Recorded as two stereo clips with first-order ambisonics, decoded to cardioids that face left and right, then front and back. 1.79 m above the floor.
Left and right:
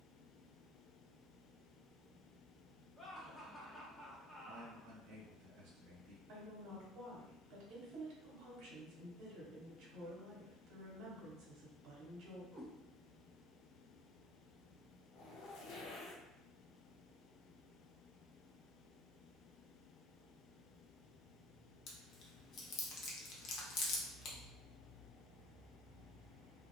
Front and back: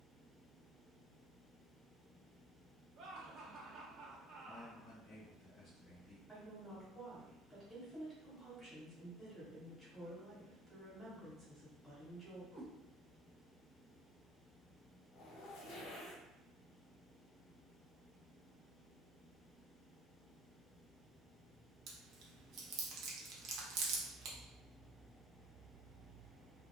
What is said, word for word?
I am unable to estimate the... I know not why, but infinite compunctions embittered in mature life the remembrances of budding joy.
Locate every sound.
3.0 s laughter: 175° left, 0.7 m
4.5 s a man speaking: 55° right, 0.6 m
6.3 s a woman speaking: 90° right, 1.1 m
12.5 s a cat meowing: 170° left, 1.2 m
15.1 s a zipper: 45° left, 0.6 m
21.9 s chewing: 140° left, 0.6 m